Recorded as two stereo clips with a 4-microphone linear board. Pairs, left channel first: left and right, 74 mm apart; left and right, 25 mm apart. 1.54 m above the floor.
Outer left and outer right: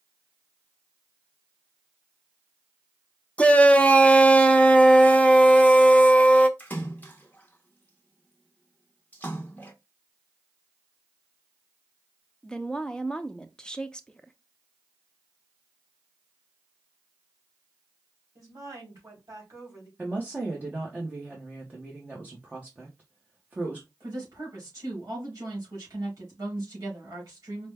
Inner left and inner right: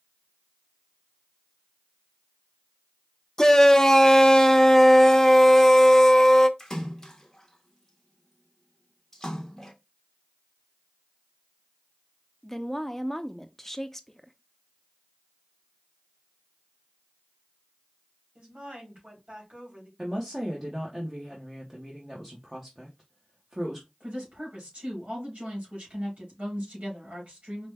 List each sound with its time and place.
3.4 s a shout: 15° left (ahead or behind), 0.6 m
6.6 s a splash: 20° left (ahead or behind), 0.8 m
12.4 s a woman speaking: 10° left (ahead or behind), 0.5 m
18.4 s a woman speaking: 45° right (ahead or behind), 3.5 m
20.0 s a woman speaking: 20° right (ahead or behind), 1.0 m
24.0 s a woman speaking: 45° right (ahead or behind), 3 m